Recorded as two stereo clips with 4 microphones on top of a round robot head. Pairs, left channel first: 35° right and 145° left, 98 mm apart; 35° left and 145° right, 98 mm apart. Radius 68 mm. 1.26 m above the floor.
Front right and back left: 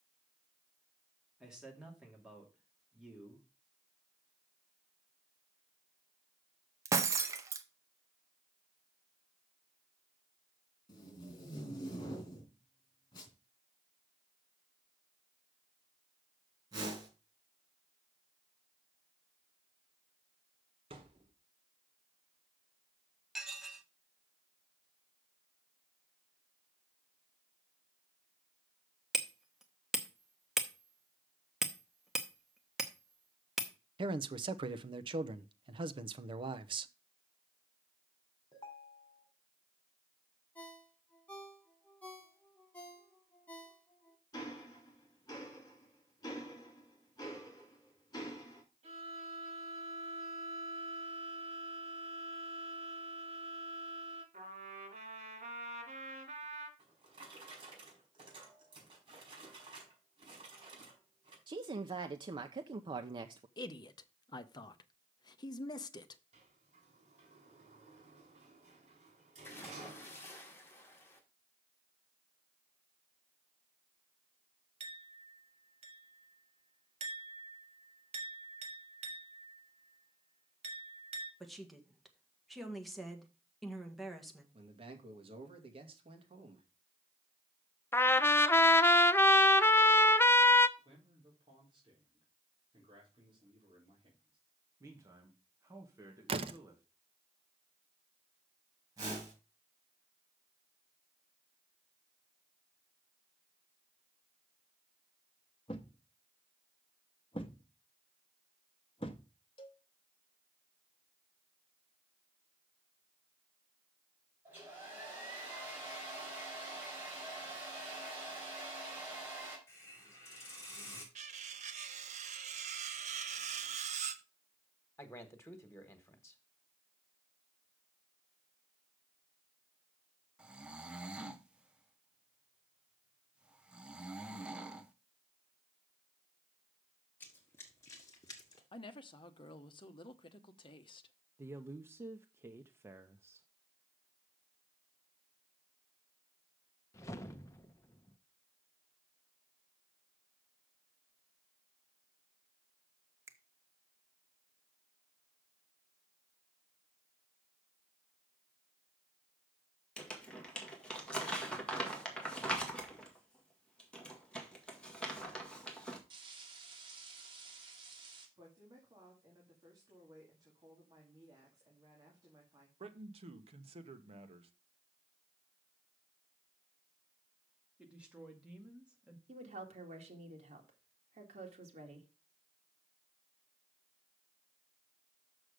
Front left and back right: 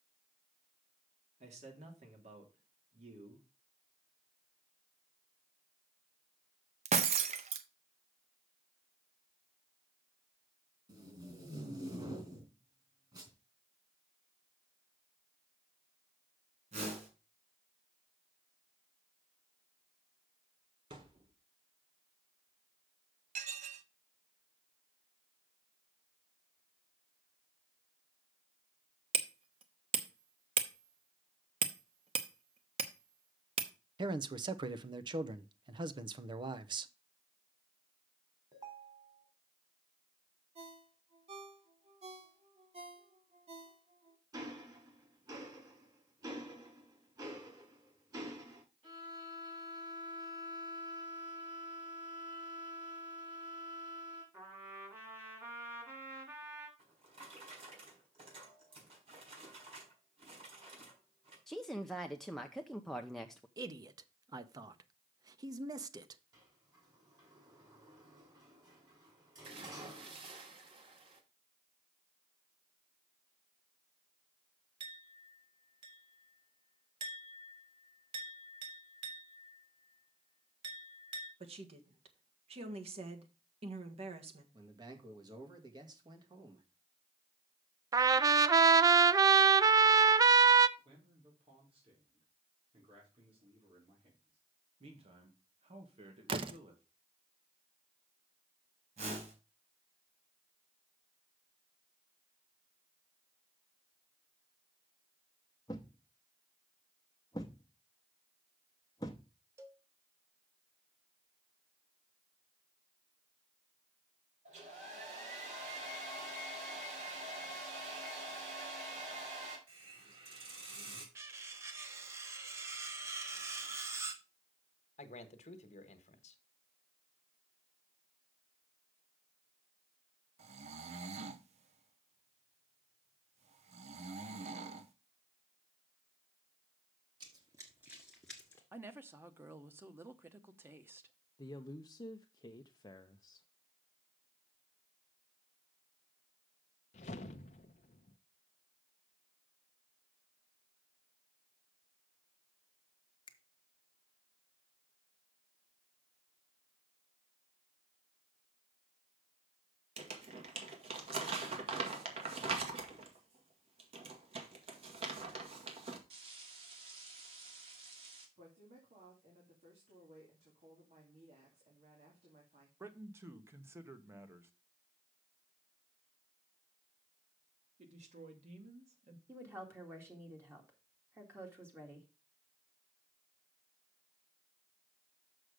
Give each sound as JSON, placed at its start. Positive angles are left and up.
{"t": 1.4, "sound": "a man speaking", "azimuth_deg": -135, "distance_m": 2.5}
{"t": 6.8, "sound": "breaking glass", "azimuth_deg": -160, "distance_m": 0.6}
{"t": 10.9, "sound": "tape being pulled", "azimuth_deg": -90, "distance_m": 3.5}
{"t": 16.7, "sound": "a whoosh", "azimuth_deg": -160, "distance_m": 4.5}
{"t": 20.9, "sound": "a thud", "azimuth_deg": 175, "distance_m": 1.4}
{"t": 23.4, "sound": "dishes clattering", "azimuth_deg": -130, "distance_m": 0.7}
{"t": 29.1, "sound": "hammering", "azimuth_deg": -130, "distance_m": 0.7}
{"t": 34.0, "sound": "a man speaking", "azimuth_deg": 175, "distance_m": 0.8}
{"t": 38.5, "sound": "a ringtone", "azimuth_deg": -90, "distance_m": 3.0}
{"t": 40.5, "sound": "a ringtone", "azimuth_deg": -115, "distance_m": 1.8}
{"t": 44.3, "sound": "ticking", "azimuth_deg": -90, "distance_m": 3.5}
{"t": 48.8, "sound": "a violin", "azimuth_deg": 175, "distance_m": 3.5}
{"t": 54.3, "sound": "a trumpet", "azimuth_deg": 150, "distance_m": 2.0}
{"t": 56.8, "sound": "a drawer", "azimuth_deg": -170, "distance_m": 5.0}
{"t": 61.5, "sound": "a woman speaking", "azimuth_deg": 125, "distance_m": 0.7}
{"t": 63.6, "sound": "a man speaking", "azimuth_deg": -85, "distance_m": 0.7}
{"t": 66.3, "sound": "a sliding door", "azimuth_deg": 165, "distance_m": 4.5}
{"t": 69.4, "sound": "a splash", "azimuth_deg": -105, "distance_m": 1.7}
{"t": 74.8, "sound": "a clink", "azimuth_deg": 175, "distance_m": 1.5}
{"t": 81.4, "sound": "a woman speaking", "azimuth_deg": -125, "distance_m": 1.7}
{"t": 84.5, "sound": "a man speaking", "azimuth_deg": 170, "distance_m": 2.0}
{"t": 87.9, "sound": "a trumpet", "azimuth_deg": -95, "distance_m": 0.5}
{"t": 90.8, "sound": "a man speaking", "azimuth_deg": -175, "distance_m": 4.0}
{"t": 94.8, "sound": "a man speaking", "azimuth_deg": -155, "distance_m": 1.8}
{"t": 96.3, "sound": "a door slam", "azimuth_deg": 180, "distance_m": 0.7}
{"t": 99.0, "sound": "a whoosh", "azimuth_deg": -160, "distance_m": 5.0}
{"t": 105.7, "sound": "a thud", "azimuth_deg": -10, "distance_m": 0.7}
{"t": 109.6, "sound": "a cowbell", "azimuth_deg": -80, "distance_m": 1.0}
{"t": 114.5, "sound": "a hair dryer", "azimuth_deg": -145, "distance_m": 4.0}
{"t": 119.7, "sound": "a hiss", "azimuth_deg": -100, "distance_m": 4.5}
{"t": 121.2, "sound": "cutlery clinking", "azimuth_deg": 155, "distance_m": 0.7}
{"t": 125.0, "sound": "a man speaking", "azimuth_deg": 30, "distance_m": 1.3}
{"t": 130.4, "sound": "snoring", "azimuth_deg": -135, "distance_m": 0.7}
{"t": 137.2, "sound": "running footsteps", "azimuth_deg": -105, "distance_m": 1.6}
{"t": 138.7, "sound": "a woman speaking", "azimuth_deg": -75, "distance_m": 0.9}
{"t": 141.4, "sound": "a woman speaking", "azimuth_deg": 80, "distance_m": 0.7}
{"t": 146.9, "sound": "a whoosh", "azimuth_deg": 25, "distance_m": 0.5}
{"t": 153.3, "sound": "a finger snap", "azimuth_deg": 80, "distance_m": 1.1}
{"t": 160.0, "sound": "crumpling", "azimuth_deg": -115, "distance_m": 1.9}
{"t": 166.1, "sound": "frying", "azimuth_deg": -175, "distance_m": 2.5}
{"t": 168.4, "sound": "a woman speaking", "azimuth_deg": -160, "distance_m": 2.5}
{"t": 172.8, "sound": "a man speaking", "azimuth_deg": 155, "distance_m": 1.2}
{"t": 177.8, "sound": "a woman speaking", "azimuth_deg": -135, "distance_m": 2.0}
{"t": 179.3, "sound": "a woman speaking", "azimuth_deg": 150, "distance_m": 2.0}